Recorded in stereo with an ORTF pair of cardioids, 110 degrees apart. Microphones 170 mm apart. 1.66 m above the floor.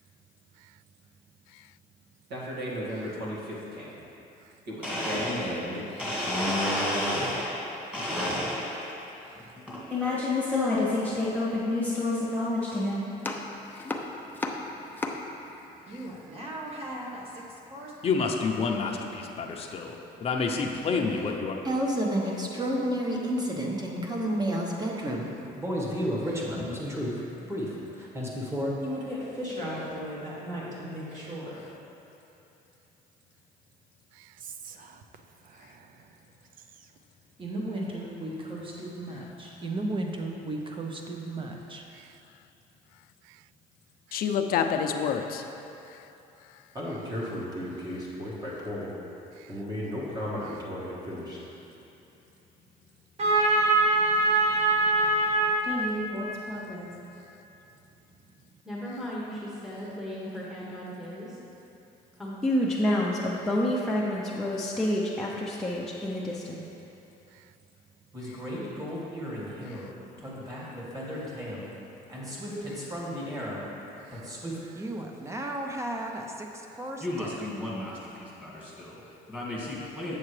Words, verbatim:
Saturday, November twenty-fifth came. It was raining. Imagine the silhouette as each day opened new stores of knowledge to him. You have now had a six-course... You must do one masterpiece better still, that I may see plainly what you are... Tells of an extraordinary incident in Cullen Mayall's bedroom. The boy's view of Richmond was in truth brief. As before, he would get Fisher out of there that night to make sure. In the winter, we coasted much. In the winter, we coasted much. She looked up at his words. I don't carefully through the case point by point, and we made no comment until I had finished. Amy reports progress. Never mind, she said, laying her hand on his. Um, Huge mounds of bony fragments rose stage after stage in the distance. With great gold earring hair, tugged back the feathered tail, and swift it sprung in the air, and swift... You have now had a six-course... You must do one masterpiece better still, that I may see plainly...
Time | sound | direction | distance
2.3 | a man speaking | 65° right | 2.0 m
4.8 | a blender | 5° right | 1.8 m
9.9 | a woman speaking | 15° right | 1.8 m
13.2 | chopping | 10° left | 0.5 m
15.9 | a woman speaking | 35° right | 1.3 m
18.0 | a man speaking | 35° left | 0.7 m
21.6 | a woman speaking | 25° right | 1.1 m
25.6 | a man speaking | 15° right | 1.5 m
28.8 | a woman speaking | 50° right | 2 m
34.4 | whispering | 55° right | 0.5 m
37.4 | a woman speaking | 30° right | 1.2 m
39.6 | a woman speaking | 30° right | 0.8 m
44.1 | a woman speaking | 60° left | 0.6 m
46.8 | a man speaking | 25° right | 1.3 m
53.2 | a trumpet | 40° right | 1.2 m
55.6 | a woman speaking | 15° right | 2 m
58.6 | a woman speaking | 5° right | 1.2 m
62.4 | a woman speaking | 5° left | 0.6 m
68.1 | a man speaking | 20° right | 2.5 m
74.8 | a woman speaking | 15° right | 0.7 m
77.0 | a man speaking | 10° right | 1.9 m